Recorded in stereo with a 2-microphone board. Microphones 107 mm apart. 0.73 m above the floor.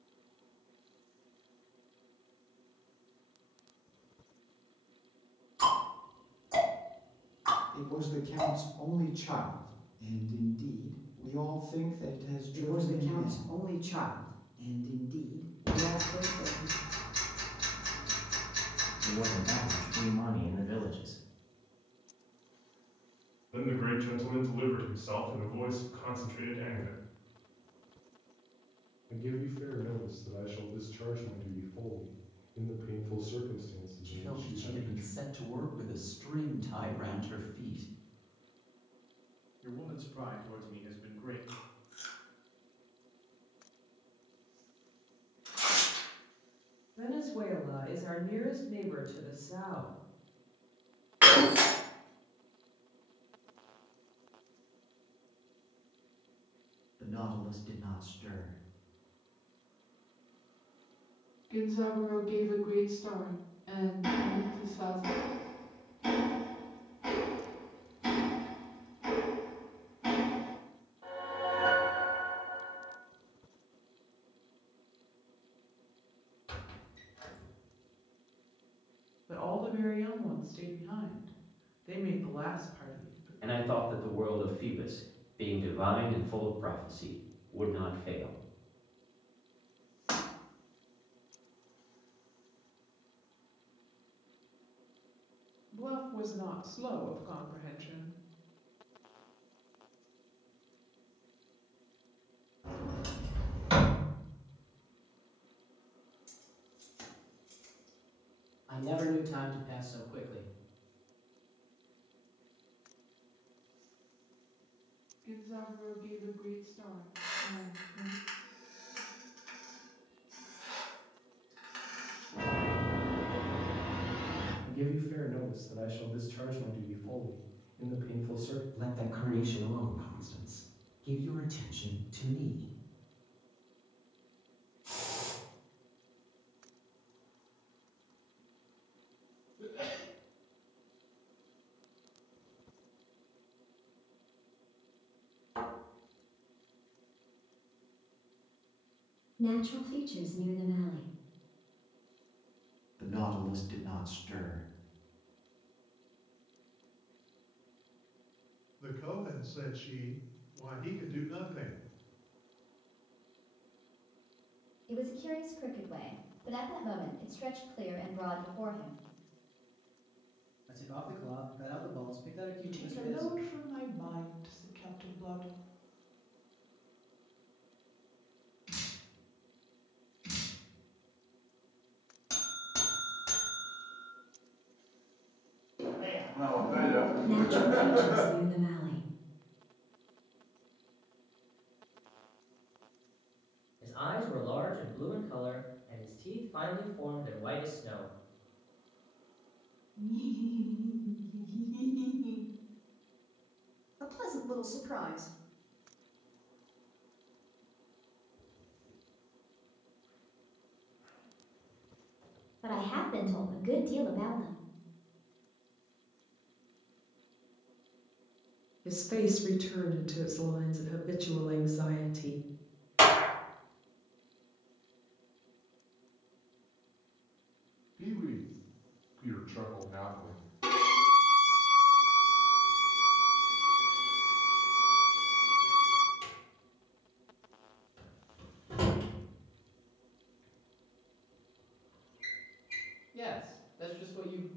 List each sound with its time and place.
5.6 s ticking: 45° right (ahead or behind), 1.6 m
7.7 s a man speaking: 35° left (ahead or behind), 0.8 m
12.5 s a man speaking: 20° right (ahead or behind), 1.0 m
15.7 s ticking: 50° right (ahead or behind), 1.2 m
19.0 s a man speaking: 30° left (ahead or behind), 1.0 m
23.5 s a man speaking: 65° right (ahead or behind), 1.8 m
29.1 s a man speaking: 50° right (ahead or behind), 1.7 m
34.0 s a woman speaking: 45° right (ahead or behind), 1.0 m
39.6 s a man speaking: 45° right (ahead or behind), 0.9 m
41.5 s chewing: 70° left (ahead or behind), 0.6 m
45.5 s tearing paper: 55° right (ahead or behind), 1.7 m
47.0 s a woman speaking: 60° right (ahead or behind), 1.8 m
51.2 s breaking glass: 15° right (ahead or behind), 0.5 m
57.0 s a man speaking: 10° left (ahead or behind), 1.1 m
61.5 s a woman speaking: 35° left (ahead or behind), 0.7 m
64.0 s ticking: 5° right (ahead or behind), 0.9 m
71.0 s a whoosh: 80° right, 1.2 m
76.5 s a squeak: 50° left (ahead or behind), 0.7 m
79.3 s a woman speaking: 10° right (ahead or behind), 0.7 m
83.4 s a man speaking: 35° right (ahead or behind), 1.4 m
90.1 s breaking glass: 45° right (ahead or behind), 1.1 m
95.7 s a woman speaking: 30° right (ahead or behind), 0.5 m
102.6 s a sliding door: 60° right (ahead or behind), 0.8 m
106.3 s keys jangling: 25° right (ahead or behind), 1.0 m
108.7 s a man speaking: 35° right (ahead or behind), 1.3 m
115.2 s a woman speaking: 20° right (ahead or behind), 1.6 m
117.2 s a squeak: 5° right (ahead or behind), 0.9 m
122.3 s a chime: 15° right (ahead or behind), 0.9 m
124.6 s a man speaking: 5° right (ahead or behind), 1.1 m
128.7 s a woman speaking: 55° right (ahead or behind), 1.2 m
134.8 s a hiss: 10° left (ahead or behind), 1.1 m
139.6 s a sneeze: 40° right (ahead or behind), 1.1 m
145.6 s a thud: 75° right (ahead or behind), 1.7 m
149.4 s a woman speaking: 45° left (ahead or behind), 0.9 m
153.0 s a man speaking: 10° left (ahead or behind), 0.9 m
158.8 s a man speaking: 5° left (ahead or behind), 0.7 m
164.9 s a woman speaking: 60° right (ahead or behind), 1.6 m
170.7 s a man speaking: 25° right (ahead or behind), 0.5 m
172.6 s a woman speaking: centre (ahead or behind), 0.7 m
178.7 s dripping: 5° right (ahead or behind), 1.0 m
182.3 s a buzzer: 30° left (ahead or behind), 0.5 m
185.8 s laughter: 30° right (ahead or behind), 0.5 m
187.2 s a woman speaking: 75° right (ahead or behind), 1.7 m
193.8 s a man speaking: 40° left (ahead or behind), 0.6 m
200.0 s laughter: 25° right (ahead or behind), 0.8 m
204.0 s a woman speaking: 25° right (ahead or behind), 0.6 m
208.4 s a zipper: 60° right (ahead or behind), 1.8 m
212.6 s a woman speaking: 15° left (ahead or behind), 0.6 m
218.8 s a woman speaking: 5° right (ahead or behind), 0.6 m
223.0 s a clap: 20° right (ahead or behind), 1.0 m
228.0 s a man speaking: 30° right (ahead or behind), 1.1 m
230.6 s a violin: 40° right (ahead or behind), 1.0 m
236.2 s a drawer: 80° right, 1.1 m
243.1 s a man speaking: 35° left (ahead or behind), 0.6 m